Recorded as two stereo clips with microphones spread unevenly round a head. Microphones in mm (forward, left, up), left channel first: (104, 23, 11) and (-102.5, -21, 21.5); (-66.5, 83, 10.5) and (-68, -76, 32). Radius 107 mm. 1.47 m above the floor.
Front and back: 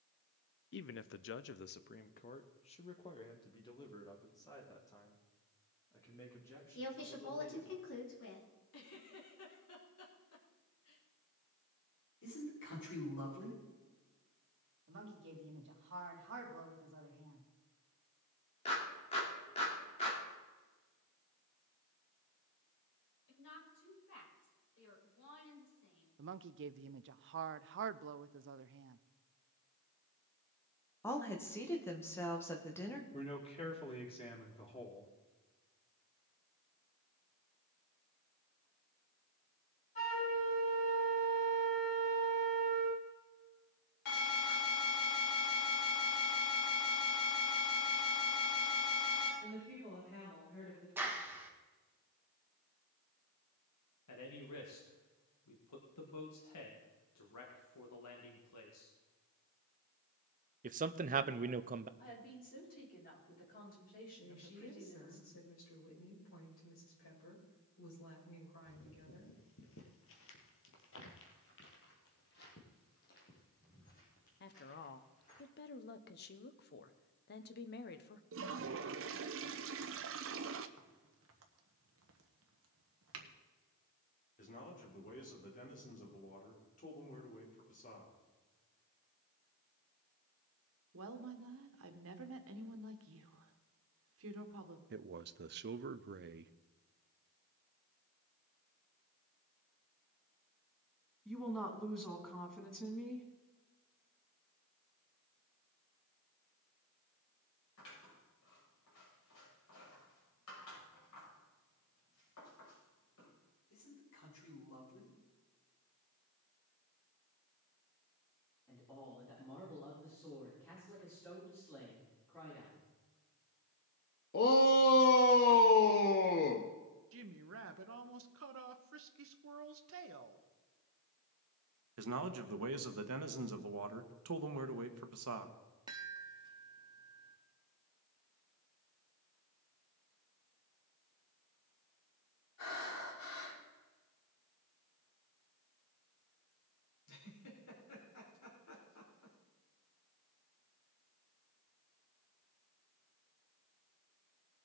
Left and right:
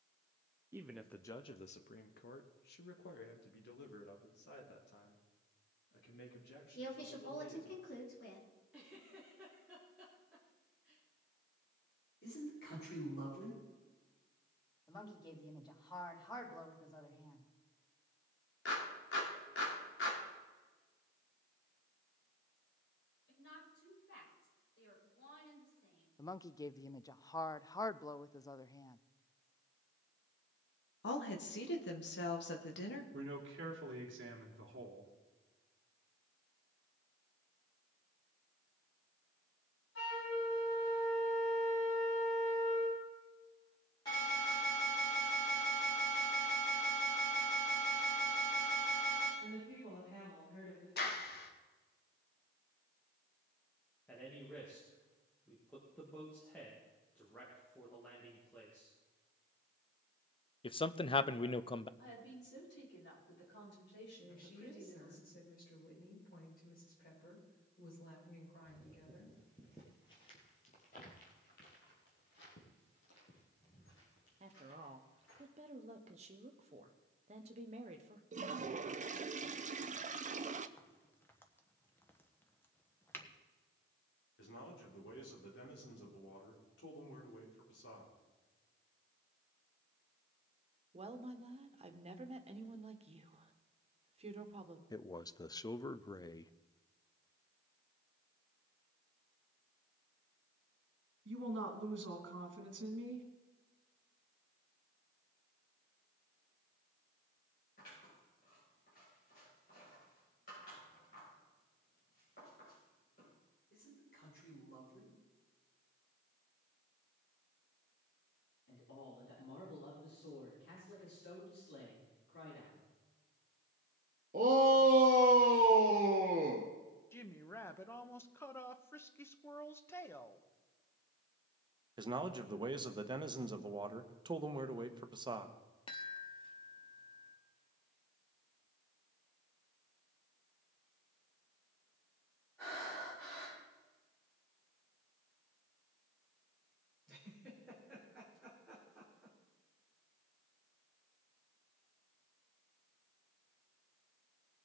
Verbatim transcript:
even if the judge of the Supreme Court should require him to be delivered up inside that time. I can make The objections under official the bulletin liaison. concludes with Isn't the country lovely? The monkey gave the image a hard, hard blow with his other hand. Not two facts. They are one and the same. The monkey gave the image a hard, hard blow with his other hand. All had seated themselves at the dinner. Renaud carefully examined the whole. When the people of Hamel heard of the At any risk, we put the boat's head direct for the landing place. If something happened, we know come back. I have been so taken up with the contemplation There of the she pretty is, little sir, said Mister Whitney, pointing to Missus Pepper, who was laughing and crying together. After all, what better luck could she look for than to be married for? His knowledge of the ways of the denizens of the water told him where to wait for Passat. Well, my lad, I've never met anyone like you. Fyodor Pavlovich. It was the silver gray. You will not lose all confidence in me? Isn't the country lovely? And all that marvel of the sword, cast like a stone to slay, cried out, "Oh!" Jimmy Rabbit almost cut off Frisky Squirrel's tail. His knowledge of the ways of the denizens of the water told him where to wait for Passat.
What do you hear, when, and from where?
0.7 s a man speaking: 10° right, 0.6 m; by 7.8 s 90° left, 3.5 m
6.8 s a woman speaking: 45° left, 3.5 m
8.7 s a giggle: 5° right, 2.5 m
12.2 s a man speaking: 50° left, 5 m
14.9 s a woman speaking: 155° left, 3.5 m
18.6 s a clap: 75° left, 2.5 m
23.3 s a woman speaking: 50° left, 5.5 m
26.2 s a woman speaking: 155° left, 0.5 m
31.0 s a woman speaking: 90° left, 1.4 m
33.1 s a man speaking: 55° right, 3 m
40.0 s a flute: 70° left, 6 m
44.0 s an alarm: 15° left, 5 m
49.4 s a woman speaking: 60° left, 6 m
51.0 s a clap: 110° left, 1.6 m
54.1 s a man speaking: 5° left, 1.8 m
60.6 s a man speaking: 140° left, 0.6 m
62.0 s a woman speaking: 60° left, 5 m
64.2 s a woman speaking: 40° left, 6.5 m
68.7 s footsteps: 15° right, 2.5 m; by 75.4 s 70° left, 5.5 m
74.4 s a woman speaking: 30° right, 0.9 m
78.3 s a toilet flushing: 135° right, 0.7 m
80.8 s a crack: 165° left, 1.5 m
84.4 s a man speaking: 65° left, 4 m
90.9 s a woman speaking: 145° right, 1.5 m
94.9 s a man speaking: 155° left, 0.6 m
101.2 s a woman speaking: 75° right, 2.5 m
107.8 s scissors: 35° left, 7.5 m
113.7 s a man speaking: 40° left, 4.5 m
118.7 s a man speaking: 90° left, 4.5 m
124.3 s a shout: 35° right, 1.0 m
127.1 s a woman speaking: 170° left, 1.0 m
132.0 s a man speaking: 150° right, 1.1 m
135.9 s a chime: 140° left, 1.1 m
142.6 s breathing: 10° left, 5 m
147.1 s a giggle: straight ahead, 3.5 m